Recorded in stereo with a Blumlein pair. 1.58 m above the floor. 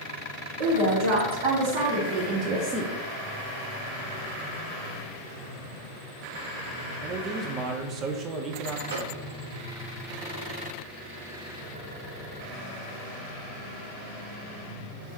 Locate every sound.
0.6 s a woman speaking: 55° right, 1.7 m; by 2.9 s 10° right, 0.5 m
7.0 s a man speaking: 30° right, 0.5 m
8.9 s a gunshot: 65° right, 0.7 m